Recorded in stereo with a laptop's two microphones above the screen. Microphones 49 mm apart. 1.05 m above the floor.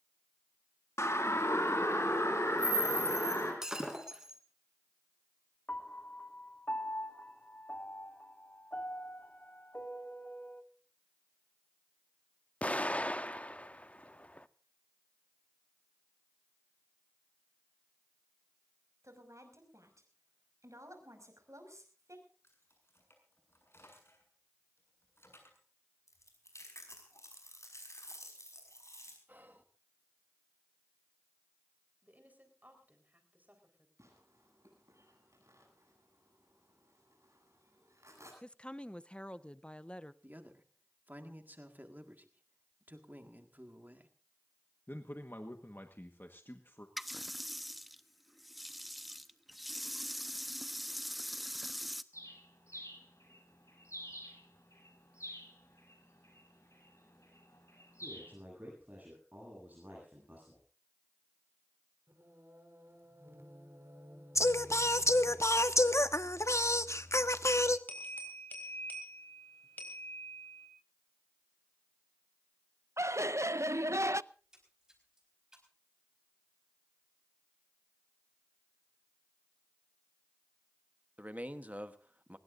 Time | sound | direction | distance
1.0 | a siren | 70° left (ahead or behind) | 2.5 m
3.6 | breaking glass | 10° right (ahead or behind) | 2.5 m
5.7 | a piano | 35° left (ahead or behind) | 1.2 m
12.6 | an explosion | 25° left (ahead or behind) | 0.7 m
19.0 | a woman speaking | 90° right | 6 m
22.4 | keys jangling | 50° left (ahead or behind) | 7.5 m
26.1 | chewing | 75° left (ahead or behind) | 5.5 m
29.3 | whispering | 35° right (ahead or behind) | 1.6 m
32.0 | a woman speaking | 30° right (ahead or behind) | 4 m
34.0 | tearing paper | 80° right | 9 m
38.4 | a woman speaking | 25° left (ahead or behind) | 0.6 m
40.2 | a man speaking | 35° right (ahead or behind) | 1.8 m
44.9 | a man speaking | 45° left (ahead or behind) | 1.3 m
47.0 | a running tap | centre (ahead or behind) | 1.0 m
52.1 | a bird | 70° left (ahead or behind) | 8 m
58.0 | a man speaking | 35° right (ahead or behind) | 9.5 m
62.1 | singing | 55° right (ahead or behind) | 4 m
64.3 | singing | 70° left (ahead or behind) | 0.9 m
67.9 | a bell | 40° left (ahead or behind) | 4 m
73.0 | laughter | 65° right (ahead or behind) | 0.5 m
74.3 | a splash | 10° right (ahead or behind) | 5 m
81.2 | a man speaking | 30° right (ahead or behind) | 1.1 m